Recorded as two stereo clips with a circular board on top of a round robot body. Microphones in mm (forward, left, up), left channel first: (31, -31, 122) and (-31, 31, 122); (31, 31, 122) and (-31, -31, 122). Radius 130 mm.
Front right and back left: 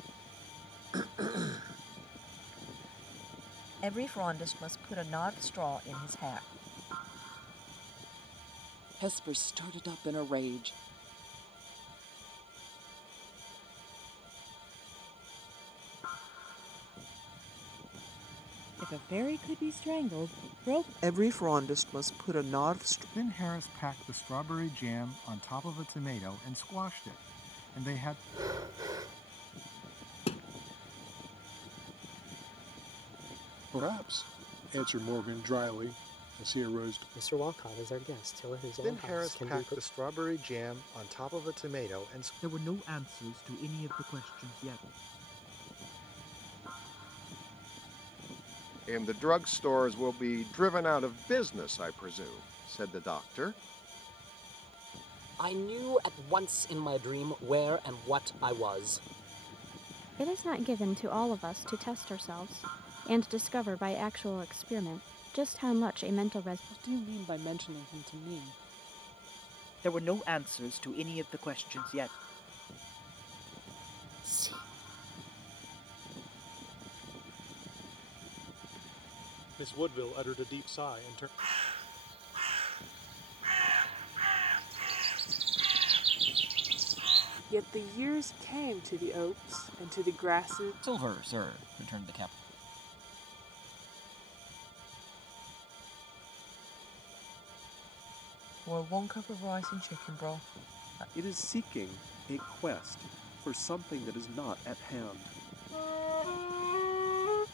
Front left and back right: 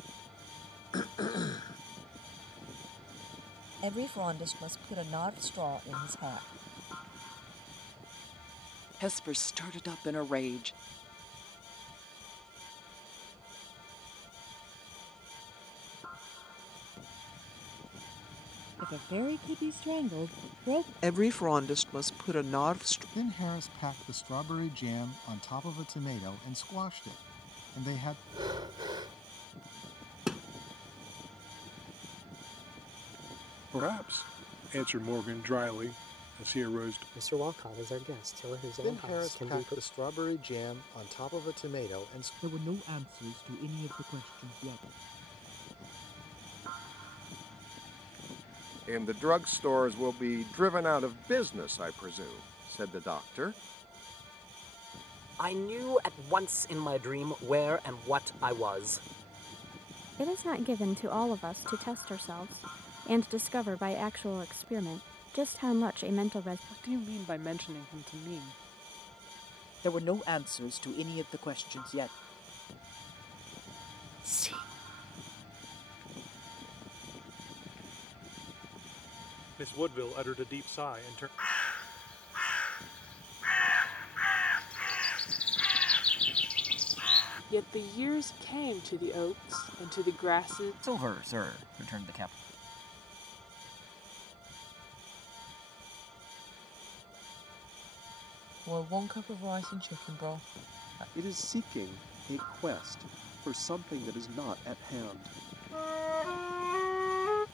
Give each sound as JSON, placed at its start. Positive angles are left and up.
{"t": 0.9, "sound": "throat clearing", "azimuth_deg": 90}
{"t": 3.8, "sound": "a woman speaking", "azimuth_deg": -120}
{"t": 9.0, "sound": "a woman speaking", "azimuth_deg": 125}
{"t": 18.8, "sound": "a woman speaking", "azimuth_deg": -160}
{"t": 21.0, "sound": "a woman speaking", "azimuth_deg": 125}
{"t": 23.1, "sound": "a man speaking", "azimuth_deg": 25}
{"t": 28.3, "sound": "breathing", "azimuth_deg": -175}
{"t": 30.3, "sound": "a thud", "azimuth_deg": -50}
{"t": 33.7, "sound": "a man speaking", "azimuth_deg": 160}
{"t": 37.1, "sound": "a man speaking", "azimuth_deg": -90}
{"t": 38.8, "sound": "a man speaking", "azimuth_deg": 55}
{"t": 42.4, "sound": "a man speaking", "azimuth_deg": -135}
{"t": 48.9, "sound": "a man speaking", "azimuth_deg": -100}
{"t": 55.4, "sound": "a man speaking", "azimuth_deg": 160}
{"t": 60.2, "sound": "a woman speaking", "azimuth_deg": -165}
{"t": 66.7, "sound": "a woman speaking", "azimuth_deg": 155}
{"t": 69.8, "sound": "a man speaking", "azimuth_deg": 30}
{"t": 74.2, "sound": "whispering", "azimuth_deg": 145}
{"t": 79.6, "sound": "a man speaking", "azimuth_deg": -20}
{"t": 81.4, "sound": "a bird", "azimuth_deg": 120}
{"t": 87.5, "sound": "a woman speaking", "azimuth_deg": 80}
{"t": 90.8, "sound": "a man speaking", "azimuth_deg": 170}
{"t": 98.7, "sound": "a woman speaking", "azimuth_deg": -100}
{"t": 101.2, "sound": "a man speaking", "azimuth_deg": -100}
{"t": 105.7, "sound": "a flute", "azimuth_deg": -40}